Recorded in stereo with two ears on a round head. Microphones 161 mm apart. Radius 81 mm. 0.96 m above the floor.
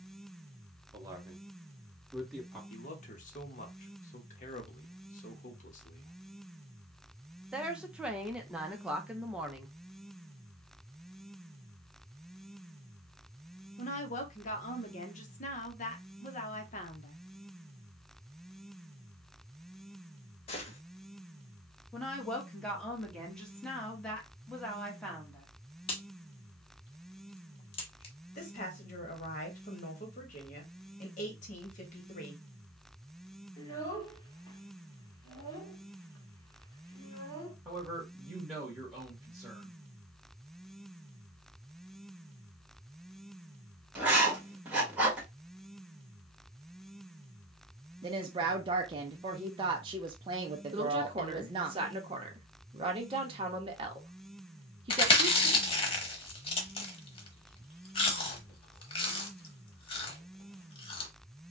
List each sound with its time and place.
0.9 s a man speaking: 25° right (ahead or behind), 0.9 m; by 2.6 s centre (ahead or behind), 1.6 m
2.7 s a man speaking: 45° left (ahead or behind), 1.1 m
7.5 s a woman speaking: 5° right (ahead or behind), 0.7 m
13.8 s a woman speaking: 40° left (ahead or behind), 0.9 m
20.5 s a gunshot: 35° left (ahead or behind), 0.8 m
21.9 s a woman speaking: 5° left (ahead or behind), 1.2 m
25.9 s a crack: 30° left (ahead or behind), 1.0 m
28.4 s a woman speaking: 45° left (ahead or behind), 1.4 m
33.6 s a child speaking: 20° left (ahead or behind), 1.8 m
37.6 s a man speaking: 5° right (ahead or behind), 1.6 m
44.0 s writing: 10° right (ahead or behind), 1.5 m
48.0 s a woman speaking: 25° right (ahead or behind), 0.5 m
50.7 s a woman speaking: 30° right (ahead or behind), 1.0 m
54.9 s chewing: 30° left (ahead or behind), 0.9 m